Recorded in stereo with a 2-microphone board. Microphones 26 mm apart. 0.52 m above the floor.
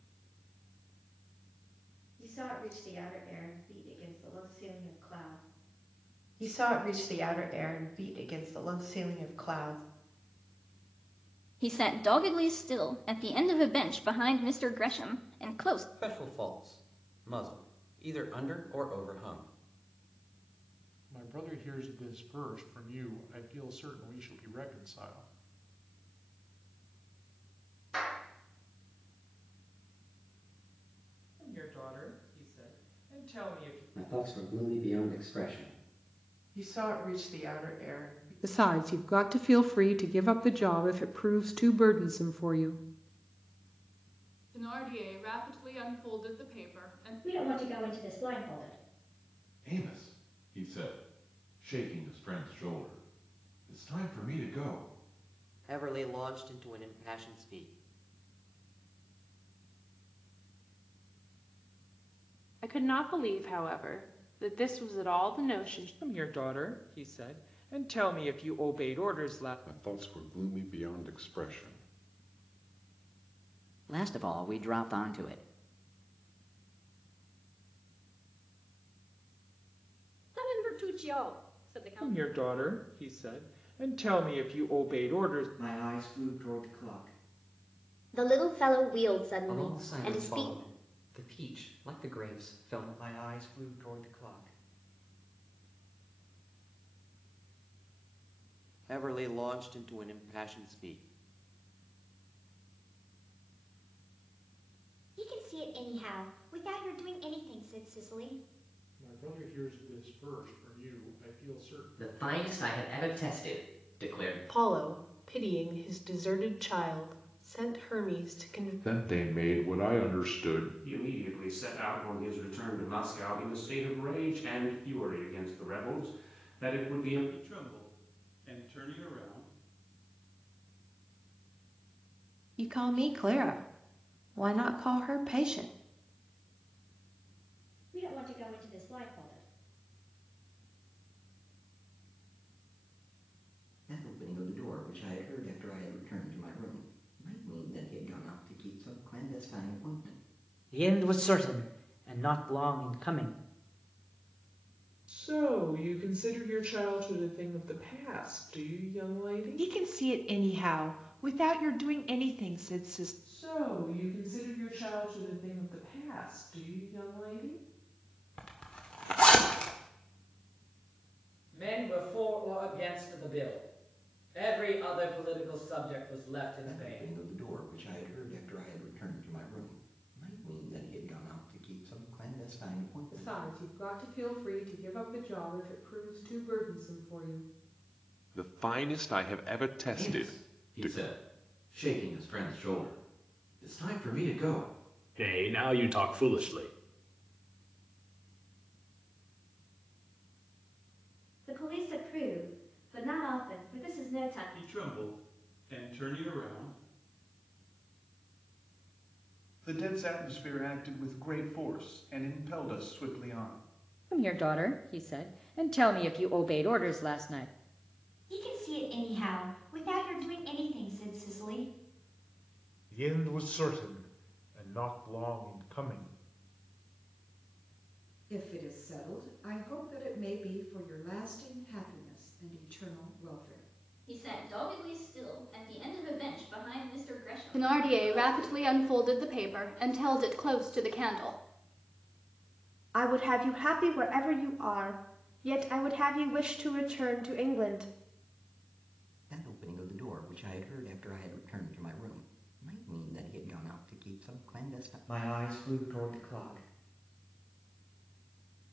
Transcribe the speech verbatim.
He saw it reach the outer air and beat against the low ceiling of cloud. He sat doggedly still at the end of a bench behind Mister Gresham and close. Special false. Muzzle. Either under or overhung. My brother hears this verse from you. I feel certain we shall be reconciled. "I'm your daughter," he said, "and tell me if you..." My thoughts were gloomy beyond expression. He saw it reach the outer air. Besides, you've got to feel free to give up the job if it proves too burdensome for you. Thénardier rapidly unfolded the paper and... "We don't want to go into this blindfolded." "Amos," he said, shaking his friend's shoulder, "it's time for me to go." Heverly launched into an impassioned speech. I could not believe, however, that this was at all the notion. "I'm your daughter," he said, "and tell me if you obeyed orders last..." My thoughts were gloomy beyond expression. Last of all, we dropped onto it. "Madame Bertuccio," said the Count. "I'm your daughter," he said, "and tell me if you obeyed orders..." My eyes flew toward the clock. The little fellow wheeled suddenly, and his feet... The peach, like the grapes, fell. My eyes flew toward the clock. Heverly launched into an impassioned speech. "You can see it anyhow, without your doing anything," said Cicely. "My brother hears this first from you. I feel certain..." "The finest I have ever tested," declared Apollo, pitying his deserted child, sent Hermes to convince. Then they made what I understood. He immediately set out on his return to Moscow in a state of rage and fury against the rebels, that it would be a... He trembled, and turning around... "You call me Clara. Why not call her Patient?" "We don't want to go into this blindfolded." That opening of the door, which I had heard after I had returned to my room, might mean that he had gone out to keep some clandestine appointment. The end was certain, and not long in coming. "So, you consider your childhood a thing of the past, do you, young lady?" "You can see it anyhow, without your doing anything," said Sister. "So, you consider your childhood a thing of the past, do you, young lady?" Men were for or against the bill. Every other political subject was left in vain. The door, which I had heard after I had returned to my room, might mean that he had gone out to keep some clandestine appointment. Besides, you've got to feel free to give up the job if it proves too burdensome for you. "The finest I have ever tested," he said, shaking his friend's shoulder. "It's time for me to go." "Hey, now you talk foolishly." "The police approve, but not often, for this is no time." He trembled, and turning around... The dense atmosphere acted with great force and impelled us swiftly on. "I'm your daughter," he said, "and tell me if you obeyed orders last night." "You can see it anyhow, without your doing anything," said Cicely. The end was certain, and not long in coming. "If it is settled, I hope that it may be for your lasting happiness and eternal welfare." He sat doggedly still at the end of a bench behind Mister Gresham. Thénardier rapidly unfolded the paper and held it close to the candle. "I would have you happy wherever you are, yet I would have you wish to return to England." That opening of the door, which I had heard after I had returned to my room, might mean that he had gone out to keep some clandestine... My eyes flew toward the clock.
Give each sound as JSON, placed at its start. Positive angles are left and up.
{"t": 2.2, "sound": "a woman speaking", "side_deg": 65, "distance_m": 7.5}
{"t": 6.4, "sound": "a woman speaking", "side_deg": -5, "distance_m": 2.5}
{"t": 11.6, "sound": "a woman speaking", "side_deg": 20, "distance_m": 0.6}
{"t": 16.0, "sound": "a man speaking", "side_deg": -5, "distance_m": 1.5}
{"t": 21.1, "sound": "a man speaking", "side_deg": -25, "distance_m": 1.5}
{"t": 27.9, "sound": "a clap", "side_deg": 10, "distance_m": 6.0}
{"t": 31.4, "sound": "a woman speaking", "side_deg": 45, "distance_m": 5.0}
{"t": 34.0, "sound": "a man speaking", "side_deg": 80, "distance_m": 6.5}
{"t": 36.5, "sound": "a woman speaking", "side_deg": -5, "distance_m": 3.5}
{"t": 38.4, "sound": "a woman speaking", "side_deg": 5, "distance_m": 0.6}
{"t": 44.5, "sound": "a woman speaking", "side_deg": 10, "distance_m": 2.5}
{"t": 47.2, "sound": "a woman speaking", "side_deg": 35, "distance_m": 9.0}
{"t": 49.6, "sound": "a man speaking", "side_deg": 45, "distance_m": 8.5}
{"t": 55.7, "sound": "a man speaking", "side_deg": -15, "distance_m": 1.5}
{"t": 62.6, "sound": "a woman speaking", "side_deg": 45, "distance_m": 0.9}
{"t": 66.0, "sound": "a woman speaking", "side_deg": 20, "distance_m": 0.8}
{"t": 69.7, "sound": "a man speaking", "side_deg": 40, "distance_m": 1.2}
{"t": 73.9, "sound": "a man speaking", "side_deg": 10, "distance_m": 0.8}
{"t": 80.4, "sound": "a woman speaking", "side_deg": -35, "distance_m": 1.1}
{"t": 82.0, "sound": "a woman speaking", "side_deg": -15, "distance_m": 0.8}
{"t": 85.6, "sound": "a man speaking", "side_deg": 70, "distance_m": 5.5}
{"t": 88.1, "sound": "a woman speaking", "side_deg": 40, "distance_m": 1.4}
{"t": 89.5, "sound": "a man speaking", "side_deg": 20, "distance_m": 1.7}
{"t": 93.0, "sound": "a man speaking", "side_deg": 55, "distance_m": 2.5}
{"t": 98.9, "sound": "a man speaking", "side_deg": 0, "distance_m": 0.9}
{"t": 105.2, "sound": "a woman speaking", "side_deg": -20, "distance_m": 2.0}
{"t": 109.0, "sound": "a man speaking", "side_deg": 20, "distance_m": 7.0}
{"t": 112.0, "sound": "a man speaking", "side_deg": 85, "distance_m": 5.5}
{"t": 114.5, "sound": "a woman speaking", "side_deg": 10, "distance_m": 1.7}
{"t": 118.8, "sound": "a man speaking", "side_deg": 20, "distance_m": 1.2}
{"t": 120.8, "sound": "a man speaking", "side_deg": 45, "distance_m": 6.0}
{"t": 127.3, "sound": "a man speaking", "side_deg": 30, "distance_m": 5.0}
{"t": 132.6, "sound": "a woman speaking", "side_deg": -35, "distance_m": 1.1}
{"t": 137.9, "sound": "a woman speaking", "side_deg": 40, "distance_m": 8.0}
{"t": 143.9, "sound": "a man speaking", "side_deg": 70, "distance_m": 5.0}
{"t": 150.7, "sound": "a man speaking", "side_deg": 35, "distance_m": 1.3}
{"t": 155.1, "sound": "a woman speaking", "side_deg": -45, "distance_m": 1.7}
{"t": 159.6, "sound": "a woman speaking", "side_deg": -30, "distance_m": 1.0}
{"t": 163.2, "sound": "a woman speaking", "side_deg": 65, "distance_m": 3.0}
{"t": 168.4, "sound": "a zipper", "side_deg": 50, "distance_m": 1.7}
{"t": 171.5, "sound": "a man speaking", "side_deg": 35, "distance_m": 7.0}
{"t": 176.7, "sound": "a man speaking", "side_deg": 70, "distance_m": 4.0}
{"t": 183.1, "sound": "a woman speaking", "side_deg": 55, "distance_m": 2.5}
{"t": 188.3, "sound": "a man speaking", "side_deg": 25, "distance_m": 0.7}
{"t": 189.9, "sound": "a man speaking", "side_deg": 35, "distance_m": 6.5}
{"t": 195.2, "sound": "a man speaking", "side_deg": -45, "distance_m": 1.3}
{"t": 201.5, "sound": "a woman speaking", "side_deg": 65, "distance_m": 6.0}
{"t": 204.5, "sound": "a man speaking", "side_deg": 60, "distance_m": 6.5}
{"t": 209.7, "sound": "a man speaking", "side_deg": 45, "distance_m": 2.5}
{"t": 214.1, "sound": "a woman speaking", "side_deg": 15, "distance_m": 0.7}
{"t": 218.3, "sound": "a woman speaking", "side_deg": 35, "distance_m": 3.0}
{"t": 222.9, "sound": "a man speaking", "side_deg": 65, "distance_m": 1.7}
{"t": 228.3, "sound": "a woman speaking", "side_deg": 75, "distance_m": 5.0}
{"t": 234.1, "sound": "a woman speaking", "side_deg": 15, "distance_m": 7.5}
{"t": 237.5, "sound": "a woman speaking", "side_deg": -30, "distance_m": 1.1}
{"t": 242.9, "sound": "a woman speaking", "side_deg": -35, "distance_m": 1.0}
{"t": 249.3, "sound": "a man speaking", "side_deg": -60, "distance_m": 1.6}
{"t": 255.1, "sound": "a man speaking", "side_deg": 60, "distance_m": 2.0}